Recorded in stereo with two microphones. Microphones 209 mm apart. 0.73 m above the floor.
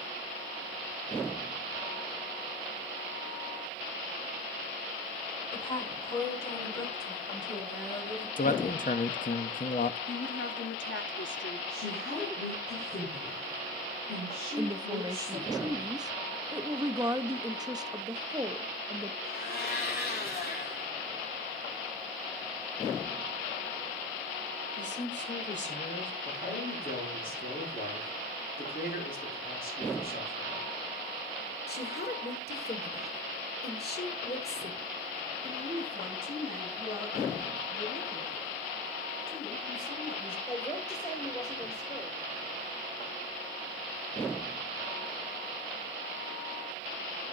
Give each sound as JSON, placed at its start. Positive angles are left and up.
{"t": 5.5, "sound": "a woman speaking", "side_deg": 25, "distance_m": 5.5}
{"t": 8.4, "sound": "a man speaking", "side_deg": 40, "distance_m": 0.8}
{"t": 10.1, "sound": "a woman speaking", "side_deg": 65, "distance_m": 1.1}
{"t": 11.7, "sound": "a woman speaking", "side_deg": 55, "distance_m": 6.0}
{"t": 14.6, "sound": "a woman speaking", "side_deg": -20, "distance_m": 0.5}
{"t": 19.2, "sound": "a blender", "side_deg": 45, "distance_m": 8.5}
{"t": 24.8, "sound": "a woman speaking", "side_deg": 60, "distance_m": 3.0}
{"t": 26.2, "sound": "a man speaking", "side_deg": 45, "distance_m": 9.5}
{"t": 31.7, "sound": "a woman speaking", "side_deg": 50, "distance_m": 2.0}
{"t": 35.4, "sound": "a woman speaking", "side_deg": 85, "distance_m": 5.5}
{"t": 40.5, "sound": "a woman speaking", "side_deg": 30, "distance_m": 2.5}